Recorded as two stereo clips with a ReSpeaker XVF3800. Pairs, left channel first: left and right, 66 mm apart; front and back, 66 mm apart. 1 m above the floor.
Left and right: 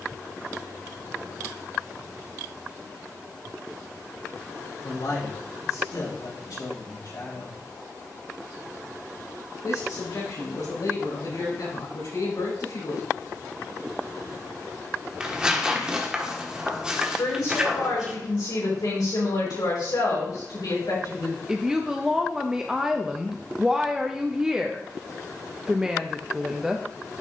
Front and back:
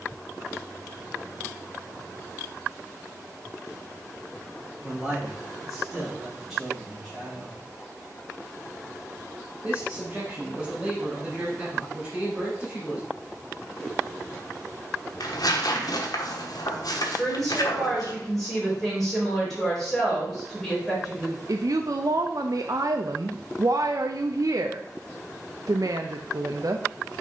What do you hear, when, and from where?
4.8 s a man speaking: 95° left, 4.5 m
9.6 s a man speaking: 105° left, 4.5 m
15.2 s tearing paper: 15° right, 1.2 m
17.2 s a woman speaking: 85° left, 4.5 m
21.5 s a woman speaking: 170° right, 0.5 m